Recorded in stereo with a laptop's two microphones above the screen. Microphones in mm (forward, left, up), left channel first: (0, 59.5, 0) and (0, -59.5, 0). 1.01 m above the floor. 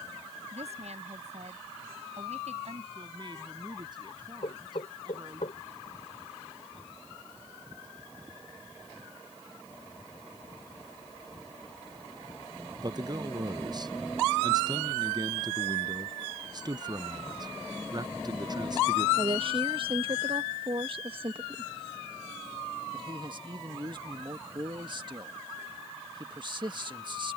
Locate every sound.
0.5 s a woman speaking: 65° right (ahead or behind)
3.0 s a woman speaking: 40° right (ahead or behind)
4.4 s knocking: 75° left (ahead or behind)
12.8 s a man speaking: 35° right (ahead or behind)
19.2 s a woman speaking: 45° right (ahead or behind)
22.9 s a man speaking: 40° right (ahead or behind)